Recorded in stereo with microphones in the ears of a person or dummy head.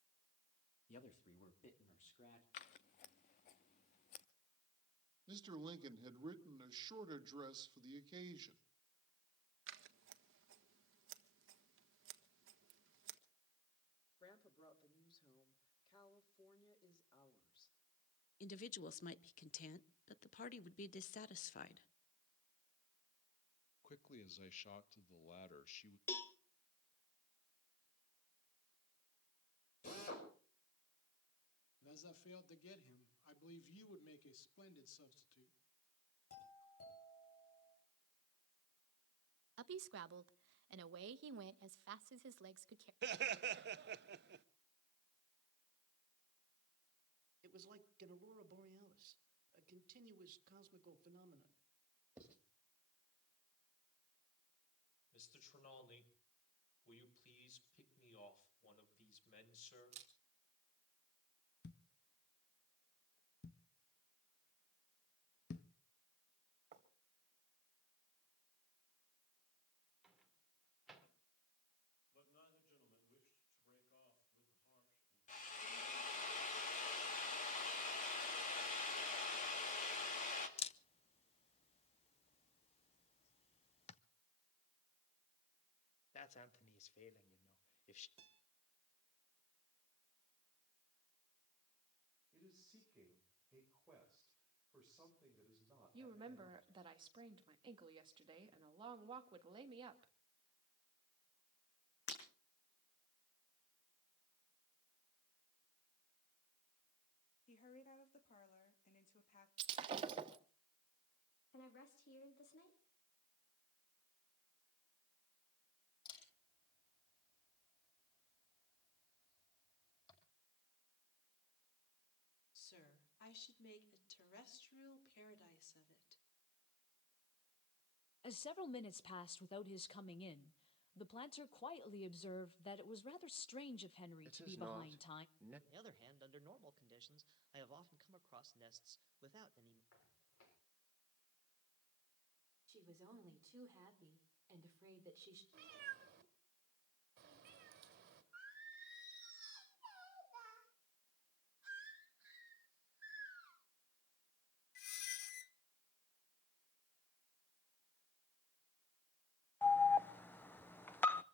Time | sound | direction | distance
0.9 | a man speaking | 40° left (ahead or behind) | 1.3 m
2.5 | scissors | 35° left (ahead or behind) | 0.7 m
5.3 | a man speaking | 30° right (ahead or behind) | 1.5 m
9.7 | scissors | 70° right (ahead or behind) | 1.4 m
14.2 | a woman speaking | 30° left (ahead or behind) | 2.5 m
18.4 | a woman speaking | 45° left (ahead or behind) | 0.7 m
23.8 | a man speaking | 45° left (ahead or behind) | 1.0 m
26.1 | a cowbell | 15° left (ahead or behind) | 0.9 m
29.8 | a drill | 50° left (ahead or behind) | 6.5 m
31.8 | a man speaking | 80° left | 1.9 m
36.3 | a doorbell | 55° left (ahead or behind) | 8.5 m
39.6 | a woman speaking | 75° right (ahead or behind) | 0.9 m
43.0 | laughter | 55° right (ahead or behind) | 0.8 m
47.4 | a man speaking | 50° right (ahead or behind) | 1.6 m
52.2 | writing | 10° right (ahead or behind) | 2.5 m
55.1 | a man speaking | 45° left (ahead or behind) | 4.5 m
59.9 | a camera shutter | 40° right (ahead or behind) | 2 m
61.6 | a thud | 50° left (ahead or behind) | 0.6 m
66.7 | writing | 40° right (ahead or behind) | 2.5 m
70.0 | a microwave | centre (ahead or behind) | 2.5 m
72.1 | a man speaking | 55° left (ahead or behind) | 6 m
75.3 | a drill | 45° left (ahead or behind) | 2 m
80.6 | a camera shutter | 35° left (ahead or behind) | 0.6 m
86.1 | a man speaking | 40° left (ahead or behind) | 1.5 m
88.2 | a guitar | 30° right (ahead or behind) | 2 m
92.3 | a man speaking | 5° right (ahead or behind) | 5.5 m
95.9 | a woman speaking | 30° right (ahead or behind) | 1.7 m
102.1 | breaking glass | 70° left (ahead or behind) | 5.5 m
107.5 | a woman speaking | 40° left (ahead or behind) | 2 m
109.6 | breaking glass | 35° right (ahead or behind) | 1.4 m
111.5 | a woman speaking | 60° left (ahead or behind) | 2.5 m
116.0 | a camera shutter | 30° left (ahead or behind) | 7 m
122.5 | a woman speaking | 60° left (ahead or behind) | 3 m
128.2 | a woman speaking | 30° left (ahead or behind) | 0.8 m
134.2 | a man speaking | 10° right (ahead or behind) | 1.2 m
135.7 | a man speaking | 25° right (ahead or behind) | 0.9 m
139.9 | footsteps | 75° left (ahead or behind) | 9 m
142.7 | a woman speaking | 15° right (ahead or behind) | 4 m
145.5 | a cat meowing | 60° right (ahead or behind) | 1.9 m
148.3 | singing | 10° right (ahead or behind) | 7 m
154.8 | a squeak | 55° left (ahead or behind) | 0.6 m
159.6 | an alarm | 10° left (ahead or behind) | 0.6 m